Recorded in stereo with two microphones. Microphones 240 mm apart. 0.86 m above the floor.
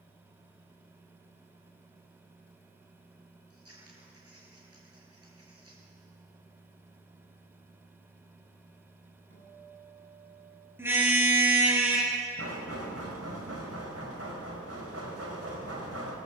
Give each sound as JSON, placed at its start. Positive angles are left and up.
{"t": 3.5, "sound": "scissors", "side_deg": -75, "distance_m": 7.0}
{"t": 9.3, "sound": "a guitar", "side_deg": -65, "distance_m": 9.0}
{"t": 10.8, "sound": "a car horn", "side_deg": -10, "distance_m": 6.5}
{"t": 12.4, "sound": "knocking", "side_deg": -80, "distance_m": 4.0}